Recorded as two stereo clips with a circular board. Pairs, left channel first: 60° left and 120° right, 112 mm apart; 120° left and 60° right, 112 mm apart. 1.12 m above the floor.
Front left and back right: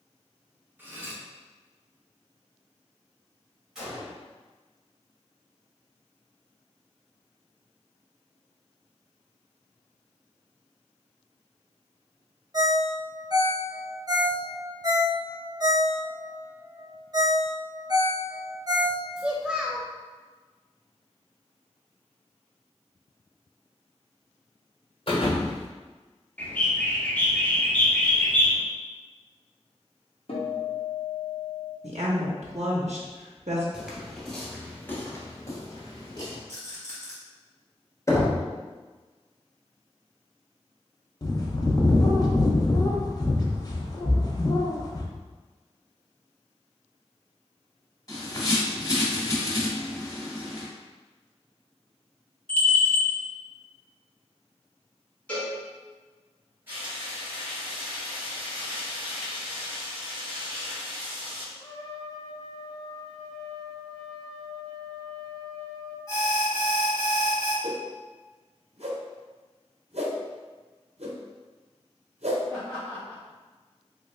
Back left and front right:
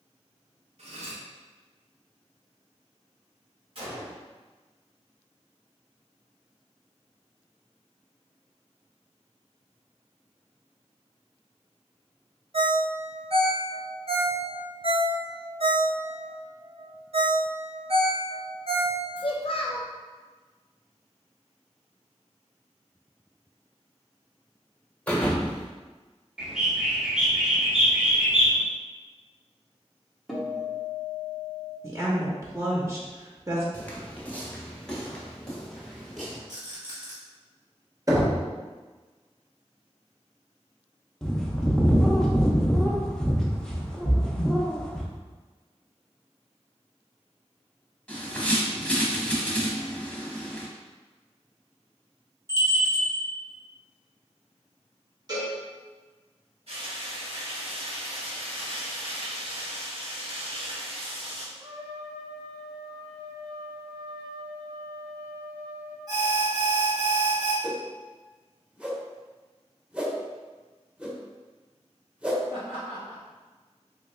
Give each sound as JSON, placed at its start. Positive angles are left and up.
{"t": 0.8, "sound": "cutlery clinking", "azimuth_deg": -50, "distance_m": 0.8}
{"t": 3.8, "sound": "a gunshot", "azimuth_deg": -35, "distance_m": 2.0}
{"t": 12.5, "sound": "a ringtone", "azimuth_deg": -75, "distance_m": 0.5}
{"t": 19.2, "sound": "a child speaking", "azimuth_deg": 160, "distance_m": 0.5}
{"t": 25.1, "sound": "a thud", "azimuth_deg": 45, "distance_m": 1.3}
{"t": 26.4, "sound": "a bird", "azimuth_deg": 10, "distance_m": 0.7}
{"t": 30.3, "sound": "a guitar", "azimuth_deg": 30, "distance_m": 1.0}
{"t": 31.8, "sound": "a woman speaking", "azimuth_deg": -120, "distance_m": 0.6}
{"t": 33.7, "sound": "footsteps", "azimuth_deg": 170, "distance_m": 1.1}
{"t": 36.5, "sound": "a rattle", "azimuth_deg": -5, "distance_m": 1.4}
{"t": 38.1, "sound": "knocking", "azimuth_deg": 0, "distance_m": 0.8}
{"t": 41.2, "sound": "a bird", "azimuth_deg": 40, "distance_m": 0.6}
{"t": 44.0, "sound": "a splash", "azimuth_deg": -5, "distance_m": 2.0}
{"t": 48.1, "sound": "a bird", "azimuth_deg": 50, "distance_m": 1.1}
{"t": 52.5, "sound": "a bell", "azimuth_deg": -15, "distance_m": 0.9}
{"t": 55.3, "sound": "a cowbell", "azimuth_deg": -15, "distance_m": 1.6}
{"t": 56.7, "sound": "frying", "azimuth_deg": -50, "distance_m": 1.9}
{"t": 61.5, "sound": "a trumpet", "azimuth_deg": 5, "distance_m": 0.8}
{"t": 66.1, "sound": "an alarm", "azimuth_deg": 0, "distance_m": 1.3}
{"t": 67.6, "sound": "a whoosh", "azimuth_deg": -140, "distance_m": 0.6}
{"t": 72.5, "sound": "laughter", "azimuth_deg": -20, "distance_m": 1.5}